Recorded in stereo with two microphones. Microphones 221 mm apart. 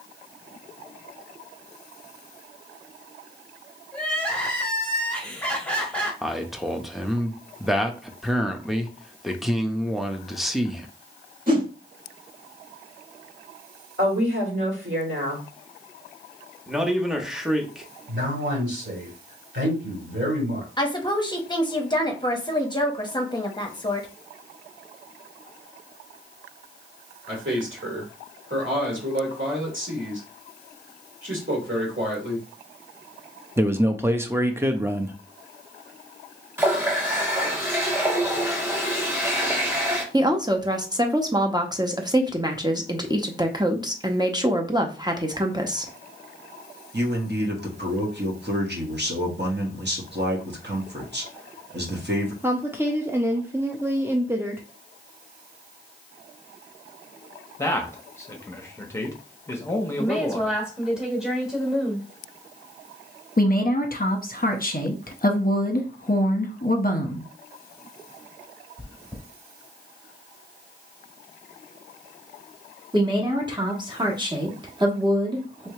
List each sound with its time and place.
3.9 s crying: 5° left (ahead or behind), 1.3 m
6.2 s a man speaking: centre (ahead or behind), 0.6 m
11.5 s a whoosh: 40° right (ahead or behind), 1.5 m
14.0 s a woman speaking: 60° right (ahead or behind), 2.5 m
16.7 s a man speaking: centre (ahead or behind), 0.9 m
18.1 s a man speaking: 55° right (ahead or behind), 2.5 m
20.8 s a woman speaking: 20° left (ahead or behind), 0.9 m
27.3 s a man speaking: 60° right (ahead or behind), 2.0 m
33.6 s a man speaking: 10° right (ahead or behind), 0.5 m
36.6 s a running tap: 10° right (ahead or behind), 1.1 m
40.1 s a woman speaking: 20° right (ahead or behind), 0.7 m
46.9 s a man speaking: 50° right (ahead or behind), 1.3 m
52.4 s a woman speaking: 10° right (ahead or behind), 0.6 m
57.6 s a man speaking: 10° left (ahead or behind), 1.0 m
60.0 s a woman speaking: 5° right (ahead or behind), 1.5 m
63.4 s a woman speaking: 40° left (ahead or behind), 0.8 m
68.8 s chewing: 10° right (ahead or behind), 1.6 m
72.9 s a woman speaking: 20° right (ahead or behind), 1.3 m